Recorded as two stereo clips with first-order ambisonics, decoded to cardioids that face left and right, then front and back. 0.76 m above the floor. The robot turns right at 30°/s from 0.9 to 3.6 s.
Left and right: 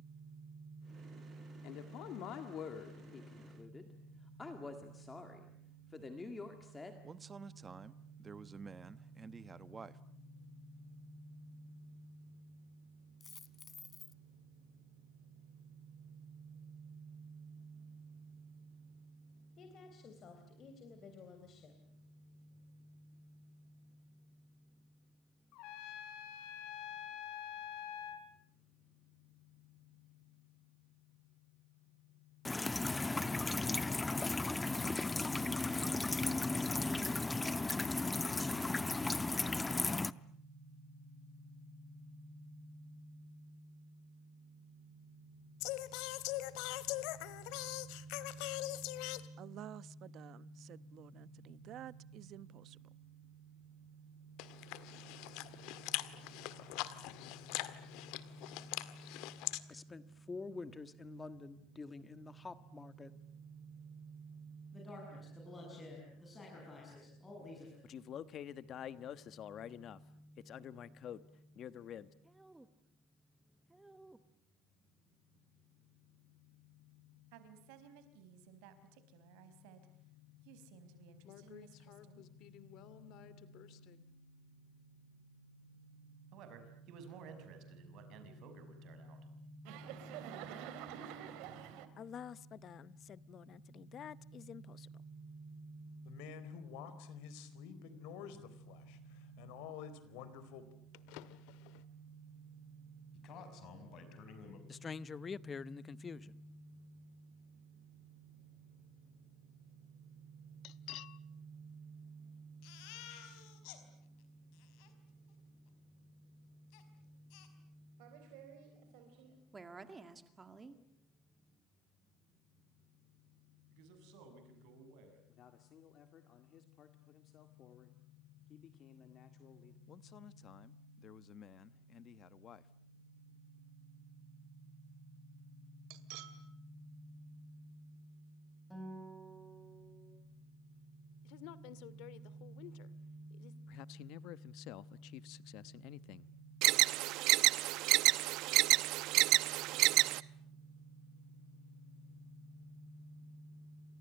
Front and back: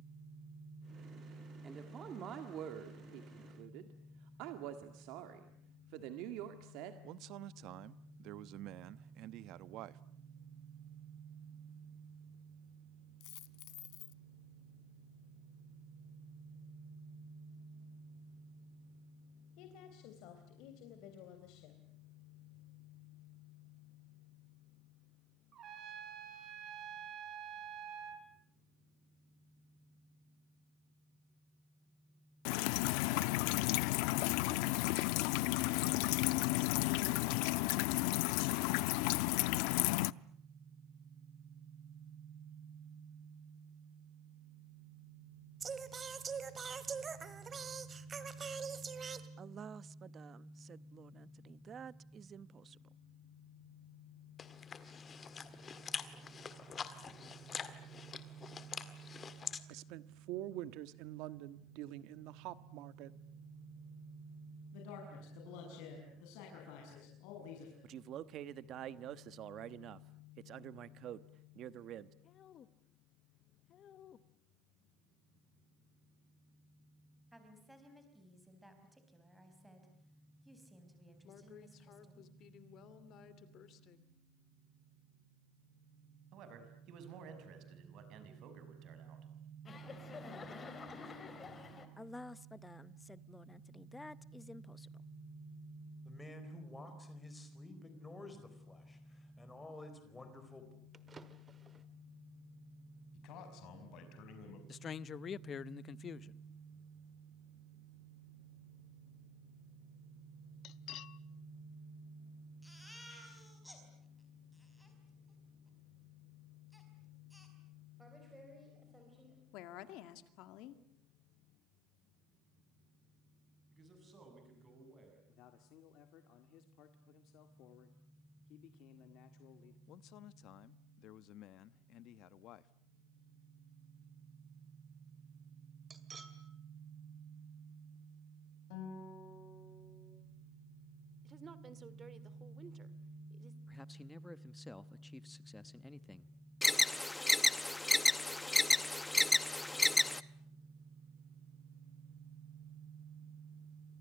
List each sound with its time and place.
1.6 s a woman speaking: 110° left, 2 m; by 6.9 s 170° left, 2 m
7.0 s a man speaking: 160° right, 0.8 m
13.2 s a dropped coin: 20° left, 1.2 m
19.6 s a woman speaking: 30° left, 3.5 m
25.5 s a trumpet: 125° left, 4 m
32.5 s dripping: 5° left, 0.5 m
45.6 s singing: 110° left, 1.5 m
49.4 s a woman speaking: 125° right, 0.6 m
54.4 s chewing: 65° left, 1.7 m
59.7 s a woman speaking: 165° left, 1.4 m
64.7 s a man speaking: 10° left, 6.5 m
67.8 s a man speaking: 140° left, 1.2 m
72.2 s a woman speaking: 15° right, 1.0 m
77.3 s a woman speaking: 95° right, 4 m
81.2 s a woman speaking: 50° left, 2.5 m
86.3 s a man speaking: 135° right, 5.5 m
89.7 s laughter: 70° right, 4 m
92.0 s a woman speaking: 75° left, 0.6 m
96.0 s a man speaking: 80° left, 4.5 m
100.9 s a drawer: 105° left, 1.4 m
103.1 s a man speaking: 40° left, 4.5 m
104.7 s a man speaking: 35° left, 0.6 m
110.6 s cutlery clinking: 45° left, 0.6 m
112.6 s a baby crying: 85° left, 5 m
118.0 s a woman speaking: 95° right, 5 m
119.5 s a woman speaking: 20° right, 2 m
123.7 s a man speaking: 110° right, 7.5 m
125.3 s a man speaking: 35° left, 1.8 m
129.9 s a man speaking: 35° left, 0.7 m
135.9 s cutlery clinking: 105° right, 2 m
138.7 s a guitar: straight ahead, 5.5 m
141.2 s a woman speaking: 110° left, 1.9 m
143.7 s a man speaking: 85° left, 0.7 m
146.6 s an alarm: 80° right, 0.7 m